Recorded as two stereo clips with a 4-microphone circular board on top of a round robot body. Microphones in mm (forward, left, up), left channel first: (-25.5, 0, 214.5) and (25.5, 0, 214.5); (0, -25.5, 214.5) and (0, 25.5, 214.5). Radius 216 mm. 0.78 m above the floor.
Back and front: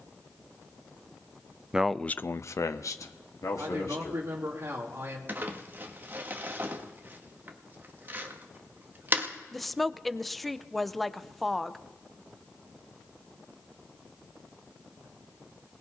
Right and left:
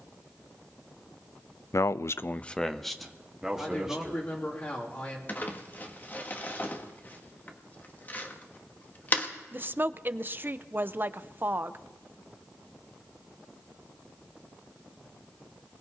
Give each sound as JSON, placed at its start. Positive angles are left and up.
{"t": 1.7, "sound": "a man speaking", "azimuth_deg": -75, "distance_m": 0.6}
{"t": 3.6, "sound": "a man speaking", "azimuth_deg": -40, "distance_m": 3.0}
{"t": 5.3, "sound": "crumpling", "azimuth_deg": -45, "distance_m": 2.0}
{"t": 9.5, "sound": "a woman speaking", "azimuth_deg": 95, "distance_m": 0.9}